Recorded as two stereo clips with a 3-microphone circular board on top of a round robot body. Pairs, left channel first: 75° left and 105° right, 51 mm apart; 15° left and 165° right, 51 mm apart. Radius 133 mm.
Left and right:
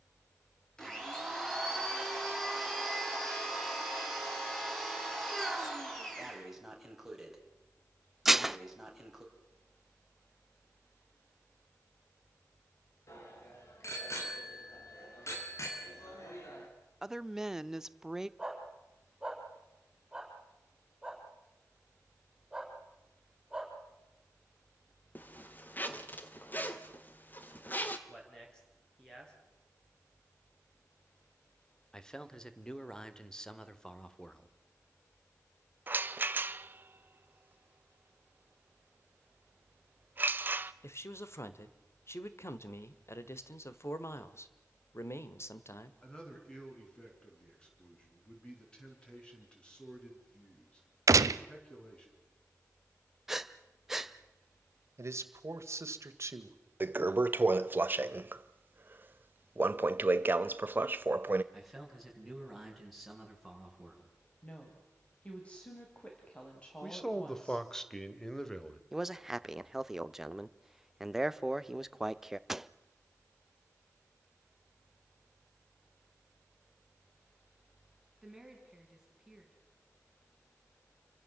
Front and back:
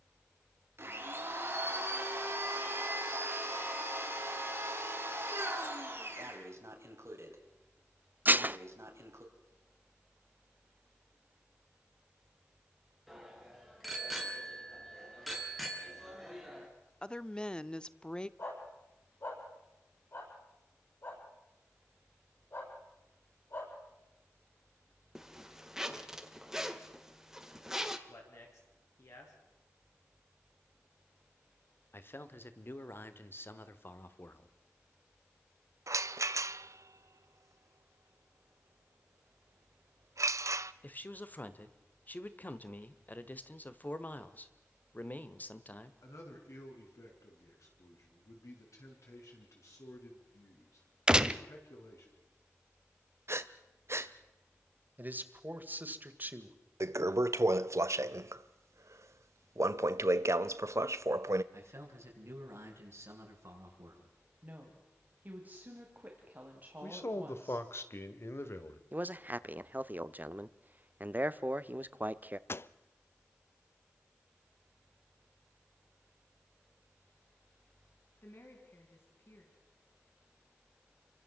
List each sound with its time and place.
0.8 s a blender: 155° left, 6 m
6.2 s breathing: 170° left, 3.5 m
8.2 s dishes clattering: 175° left, 0.7 m
13.1 s a bicycle bell: 105° left, 4.5 m
17.0 s a woman speaking: 35° right, 0.9 m
18.4 s a dog barking: 25° right, 7.5 m
25.1 s a zipper: 115° left, 2 m
28.1 s a man speaking: 5° right, 6 m
31.9 s a man speaking: 5° left, 1.9 m
35.9 s a rattle: 155° right, 0.7 m
40.8 s a man speaking: 65° left, 1.8 m
46.0 s a man speaking: 5° left, 6.5 m
51.1 s a gunshot: 90° right, 0.8 m
53.3 s breathing: 175° left, 1.2 m
55.0 s a man speaking: 115° right, 1.8 m
56.8 s a toilet flushing: 155° right, 0.8 m
61.5 s a man speaking: 165° left, 6 m
64.4 s a woman speaking: 140° left, 3 m
66.8 s a man speaking: 5° right, 2 m
68.9 s a man speaking: 175° left, 0.9 m
72.5 s a pop: 20° right, 0.6 m
78.2 s a woman speaking: 25° right, 4 m